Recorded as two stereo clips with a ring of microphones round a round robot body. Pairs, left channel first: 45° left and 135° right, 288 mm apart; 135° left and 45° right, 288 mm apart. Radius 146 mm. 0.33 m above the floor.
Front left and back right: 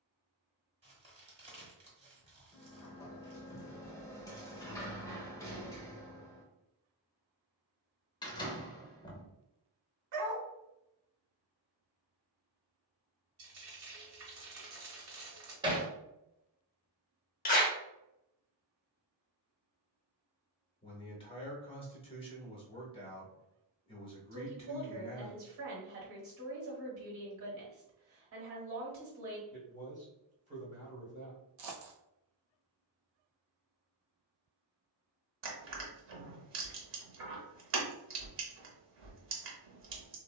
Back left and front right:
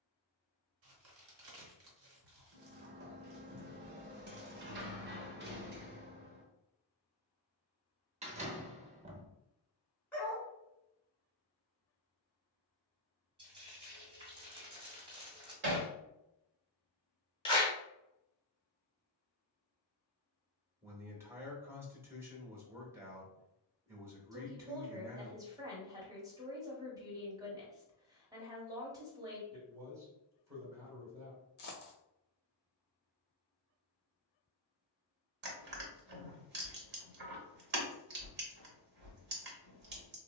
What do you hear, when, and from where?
0.8 s a crack: 70° right, 1.1 m
2.5 s a sliding door: 25° right, 0.7 m
8.2 s a door slam: 15° right, 0.6 m
10.1 s a dog barking: 140° right, 1.2 m
13.4 s frying: 115° right, 1.1 m
15.6 s hammering: 70° right, 0.9 m
17.4 s a clap: 75° left, 0.8 m
20.8 s a man speaking: 20° left, 0.8 m
24.3 s a woman speaking: 120° right, 1.2 m
29.5 s a man speaking: 110° right, 1.6 m
31.6 s a dropped coin: 170° right, 0.9 m
35.4 s crushing: 95° right, 0.9 m